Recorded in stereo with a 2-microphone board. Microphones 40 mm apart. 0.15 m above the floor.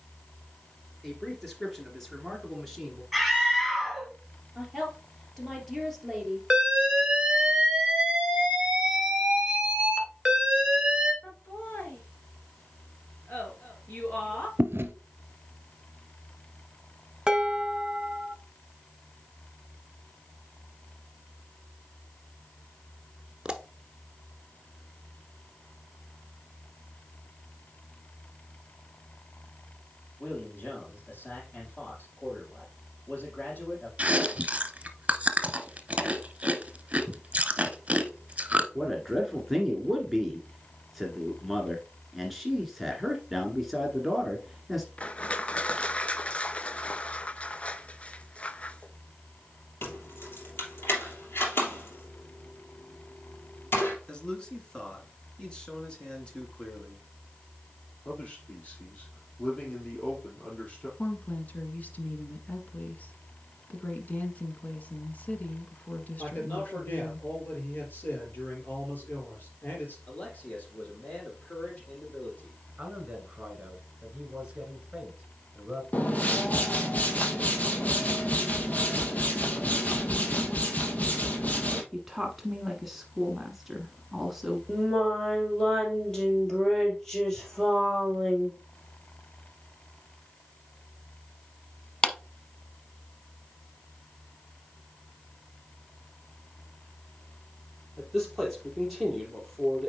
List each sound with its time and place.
1.0 s a man speaking: 10° left (ahead or behind), 3.5 m; by 3.0 s 5° left (ahead or behind), 2.5 m
3.1 s a scream: 10° left (ahead or behind), 4.5 m
4.5 s a woman speaking: 5° left (ahead or behind), 3 m
6.5 s an alarm: 10° right (ahead or behind), 2.5 m
11.2 s laughter: 50° left (ahead or behind), 2 m
14.6 s chewing: 65° right (ahead or behind), 0.8 m
17.3 s dishes clattering: 20° right (ahead or behind), 0.8 m
23.4 s a pop: 20° right (ahead or behind), 0.8 m
30.2 s a man speaking: 40° left (ahead or behind), 5.5 m
34.0 s chewing: 30° right (ahead or behind), 1.1 m
38.8 s a man speaking: centre (ahead or behind), 1.8 m
45.0 s crushing: 30° left (ahead or behind), 0.6 m
49.8 s keys jangling: 70° left (ahead or behind), 3.5 m
54.1 s a man speaking: 20° left (ahead or behind), 2.5 m
58.0 s a man speaking: 30° left (ahead or behind), 4 m
61.0 s a woman speaking: 45° left (ahead or behind), 1.6 m
66.2 s a man speaking: 55° left (ahead or behind), 4 m
70.1 s a man speaking: 35° left (ahead or behind), 5 m
72.8 s a man speaking: 15° right (ahead or behind), 2.5 m
75.9 s a whoosh: 40° left (ahead or behind), 1.4 m
81.9 s a woman speaking: centre (ahead or behind), 1.2 m
84.7 s singing: 10° left (ahead or behind), 2.5 m
92.0 s a clap: 20° left (ahead or behind), 1.0 m
98.0 s a man speaking: 5° left (ahead or behind), 3.5 m